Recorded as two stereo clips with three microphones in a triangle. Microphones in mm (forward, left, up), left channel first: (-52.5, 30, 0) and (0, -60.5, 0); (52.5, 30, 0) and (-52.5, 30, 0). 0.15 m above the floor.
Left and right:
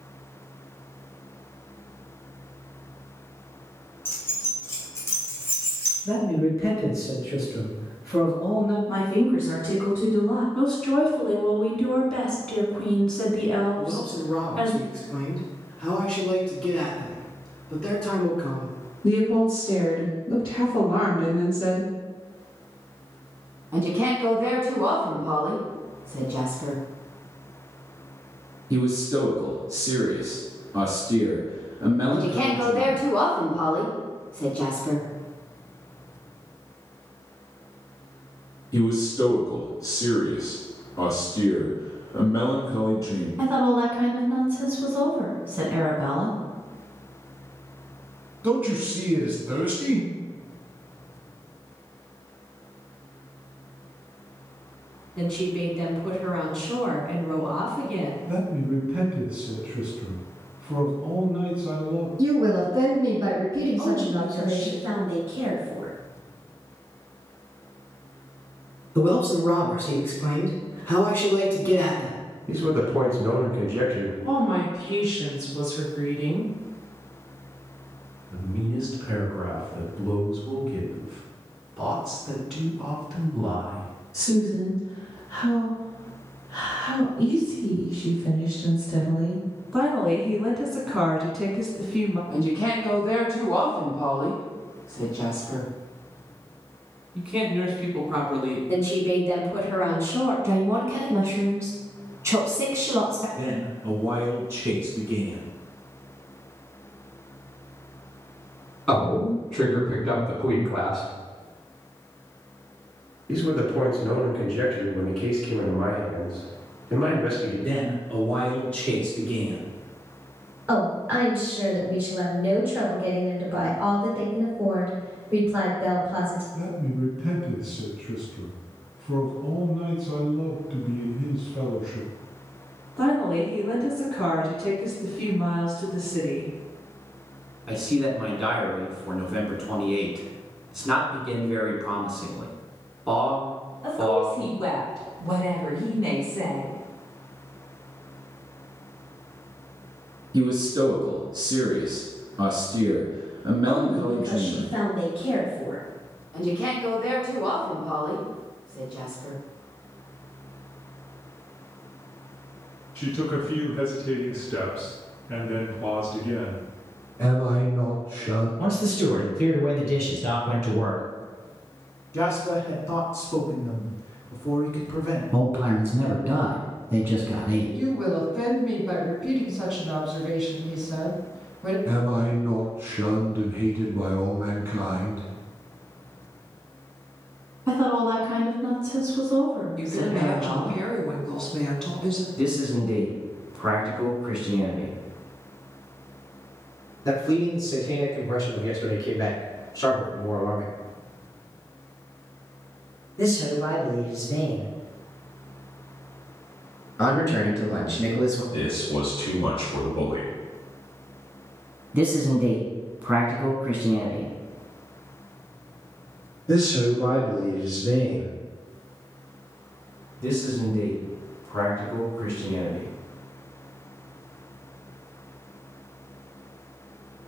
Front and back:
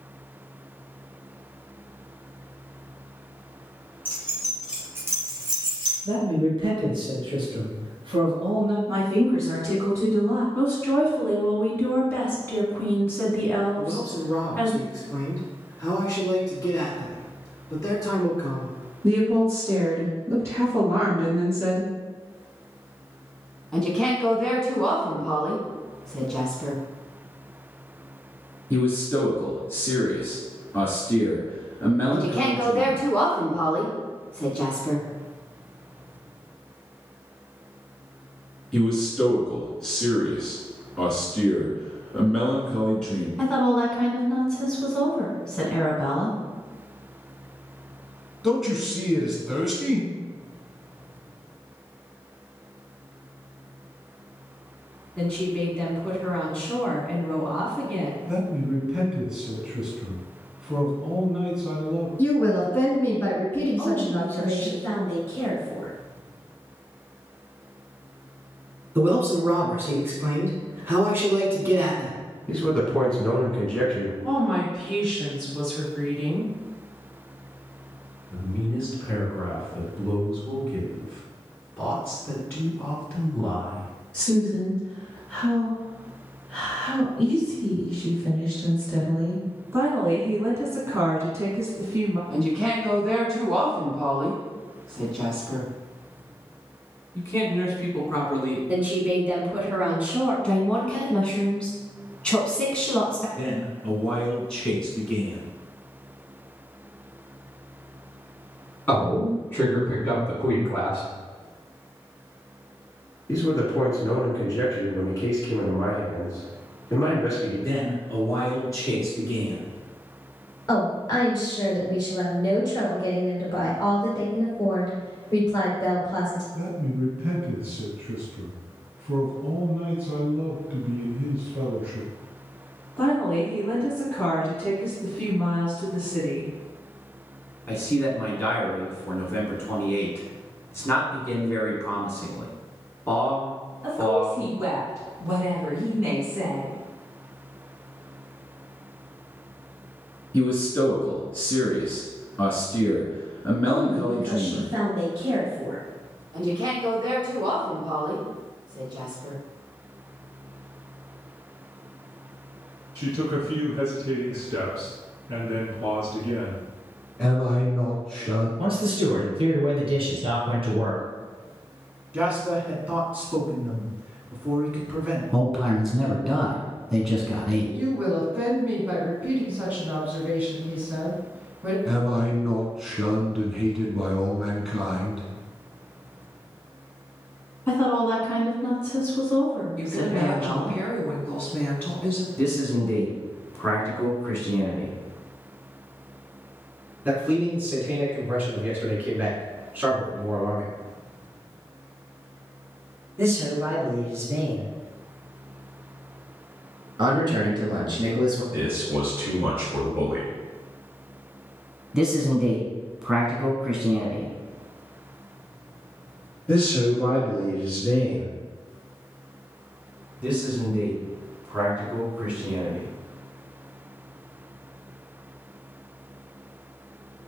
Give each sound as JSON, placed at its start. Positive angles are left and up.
{"t": 4.0, "sound": "keys jangling", "azimuth_deg": 60, "distance_m": 1.3}
{"t": 6.0, "sound": "a man speaking", "azimuth_deg": 170, "distance_m": 1.7}
{"t": 8.9, "sound": "a woman speaking", "azimuth_deg": 155, "distance_m": 1.3}
{"t": 10.5, "sound": "a woman speaking", "azimuth_deg": 45, "distance_m": 1.1}
{"t": 13.8, "sound": "a man speaking", "azimuth_deg": 40, "distance_m": 1.8}
{"t": 19.0, "sound": "a woman speaking", "azimuth_deg": 130, "distance_m": 1.8}
{"t": 23.7, "sound": "a woman speaking", "azimuth_deg": -75, "distance_m": 1.1}
{"t": 28.7, "sound": "a man speaking", "azimuth_deg": -45, "distance_m": 1.7}
{"t": 32.1, "sound": "a woman speaking", "azimuth_deg": 60, "distance_m": 1.2}
{"t": 38.7, "sound": "a man speaking", "azimuth_deg": 80, "distance_m": 1.5}
{"t": 43.4, "sound": "a woman speaking", "azimuth_deg": -70, "distance_m": 1.2}
{"t": 48.4, "sound": "a man speaking", "azimuth_deg": -95, "distance_m": 1.0}
{"t": 55.2, "sound": "a woman speaking", "azimuth_deg": 45, "distance_m": 1.1}
{"t": 58.3, "sound": "a man speaking", "azimuth_deg": -110, "distance_m": 1.0}
{"t": 62.2, "sound": "a woman speaking", "azimuth_deg": -50, "distance_m": 1.3}
{"t": 63.8, "sound": "a woman speaking", "azimuth_deg": -30, "distance_m": 1.3}
{"t": 69.0, "sound": "a man speaking", "azimuth_deg": 150, "distance_m": 1.1}
{"t": 72.5, "sound": "a man speaking", "azimuth_deg": -65, "distance_m": 1.2}
{"t": 74.2, "sound": "a woman speaking", "azimuth_deg": 80, "distance_m": 1.9}
{"t": 78.3, "sound": "a woman speaking", "azimuth_deg": 30, "distance_m": 1.6}
{"t": 84.1, "sound": "a woman speaking", "azimuth_deg": 80, "distance_m": 2.0}
{"t": 89.7, "sound": "a woman speaking", "azimuth_deg": -145, "distance_m": 1.2}
{"t": 92.3, "sound": "a woman speaking", "azimuth_deg": 80, "distance_m": 1.3}
{"t": 97.2, "sound": "a man speaking", "azimuth_deg": 10, "distance_m": 1.1}
{"t": 98.7, "sound": "a woman speaking", "azimuth_deg": 125, "distance_m": 1.0}
{"t": 100.4, "sound": "a woman speaking", "azimuth_deg": -70, "distance_m": 1.1}
{"t": 103.4, "sound": "a man speaking", "azimuth_deg": -70, "distance_m": 1.4}
{"t": 108.9, "sound": "a man speaking", "azimuth_deg": 40, "distance_m": 1.2}
{"t": 113.3, "sound": "a man speaking", "azimuth_deg": 35, "distance_m": 1.7}
{"t": 117.6, "sound": "a man speaking", "azimuth_deg": 45, "distance_m": 1.9}
{"t": 120.7, "sound": "a woman speaking", "azimuth_deg": 5, "distance_m": 1.7}
{"t": 126.5, "sound": "a man speaking", "azimuth_deg": -145, "distance_m": 1.3}
{"t": 133.0, "sound": "a woman speaking", "azimuth_deg": 45, "distance_m": 1.1}
{"t": 137.7, "sound": "a man speaking", "azimuth_deg": 25, "distance_m": 1.2}
{"t": 143.8, "sound": "a woman speaking", "azimuth_deg": 130, "distance_m": 2.0}
{"t": 150.3, "sound": "a man speaking", "azimuth_deg": -45, "distance_m": 1.4}
{"t": 153.7, "sound": "a woman speaking", "azimuth_deg": 130, "distance_m": 1.7}
{"t": 156.3, "sound": "a woman speaking", "azimuth_deg": 155, "distance_m": 1.9}
{"t": 162.9, "sound": "a man speaking", "azimuth_deg": -170, "distance_m": 1.9}
{"t": 167.2, "sound": "a man speaking", "azimuth_deg": 75, "distance_m": 1.9}
{"t": 168.6, "sound": "a man speaking", "azimuth_deg": 180, "distance_m": 2.0}
{"t": 172.1, "sound": "a man speaking", "azimuth_deg": 120, "distance_m": 1.1}
{"t": 175.3, "sound": "a man speaking", "azimuth_deg": -95, "distance_m": 1.1}
{"t": 177.7, "sound": "a woman speaking", "azimuth_deg": -140, "distance_m": 1.1}
{"t": 181.8, "sound": "a man speaking", "azimuth_deg": -95, "distance_m": 1.1}
{"t": 187.7, "sound": "a woman speaking", "azimuth_deg": -30, "distance_m": 1.7}
{"t": 189.8, "sound": "a woman speaking", "azimuth_deg": 45, "distance_m": 1.1}
{"t": 192.4, "sound": "a man speaking", "azimuth_deg": 10, "distance_m": 1.1}
{"t": 197.1, "sound": "a man speaking", "azimuth_deg": 115, "distance_m": 1.4}
{"t": 203.2, "sound": "a man speaking", "azimuth_deg": 140, "distance_m": 1.2}
{"t": 207.0, "sound": "a man speaking", "azimuth_deg": 170, "distance_m": 1.7}
{"t": 208.5, "sound": "a man speaking", "azimuth_deg": 110, "distance_m": 1.9}
{"t": 211.9, "sound": "a man speaking", "azimuth_deg": -105, "distance_m": 1.2}
{"t": 216.5, "sound": "a man speaking", "azimuth_deg": 70, "distance_m": 1.5}
{"t": 220.2, "sound": "a man speaking", "azimuth_deg": 125, "distance_m": 1.6}